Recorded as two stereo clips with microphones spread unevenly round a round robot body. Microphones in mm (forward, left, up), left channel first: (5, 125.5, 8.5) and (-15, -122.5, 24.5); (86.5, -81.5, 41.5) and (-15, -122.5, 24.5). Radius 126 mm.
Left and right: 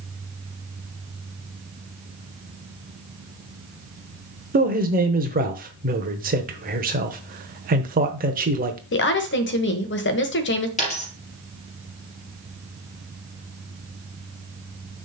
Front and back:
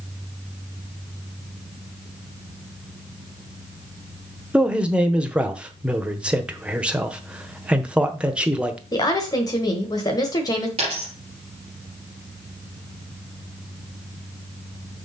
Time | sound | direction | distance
4.5 | a man speaking | 105° right | 1.0 m
8.9 | a woman speaking | 80° left | 1.3 m
10.8 | a dropped coin | 150° left | 3.5 m